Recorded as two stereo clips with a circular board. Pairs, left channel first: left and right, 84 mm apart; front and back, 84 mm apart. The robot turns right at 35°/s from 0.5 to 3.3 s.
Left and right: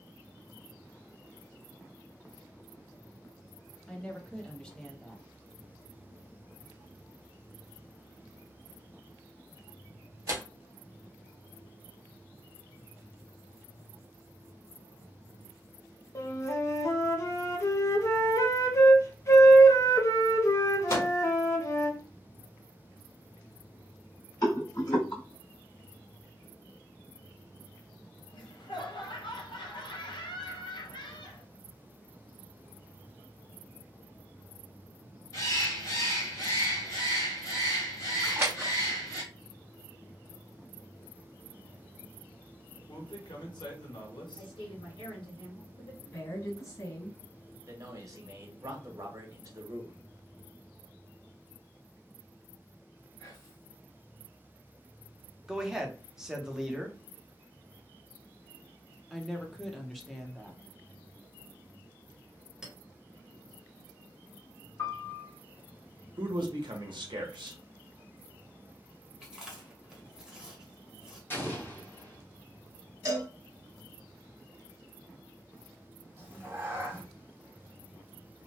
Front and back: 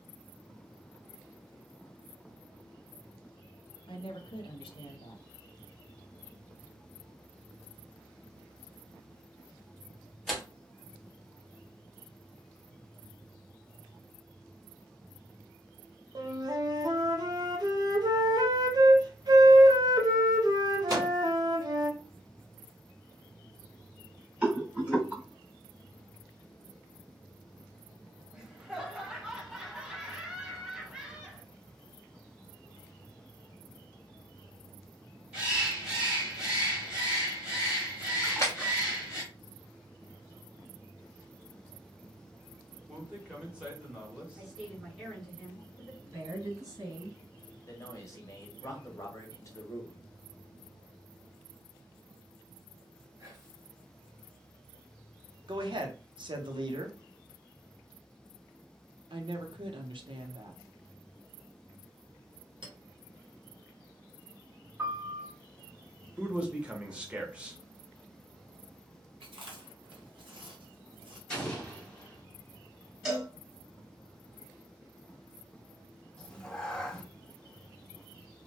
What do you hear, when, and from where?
3.9 s a woman speaking: 10° left, 0.7 m
10.3 s tearing paper: 95° right, 0.7 m
16.1 s a flute: 140° left, 0.6 m
20.9 s a microwave: 140° left, 1.8 m
24.4 s a rattle: 110° left, 1.8 m
28.3 s laughter: 100° left, 1.0 m
35.3 s a bird: 105° left, 1.6 m
38.2 s a splash: 40° right, 1.0 m
42.9 s a man speaking: 105° left, 1.4 m
44.4 s a woman speaking: 90° left, 1.3 m
46.0 s a woman speaking: 140° left, 1.8 m
47.7 s a man speaking: 45° right, 1.0 m
53.2 s whispering: 135° left, 1.4 m
55.5 s a man speaking: 175° right, 0.7 m
59.1 s a woman speaking: straight behind, 0.7 m
62.6 s a clink: 175° right, 1.0 m
64.8 s a piano: 135° left, 1.3 m
66.2 s a man speaking: 105° right, 0.8 m
69.2 s chewing: 170° right, 0.9 m
71.3 s an explosion: 65° left, 1.0 m
73.0 s a cowbell: 95° right, 1.4 m
76.2 s a cat meowing: 70° right, 0.7 m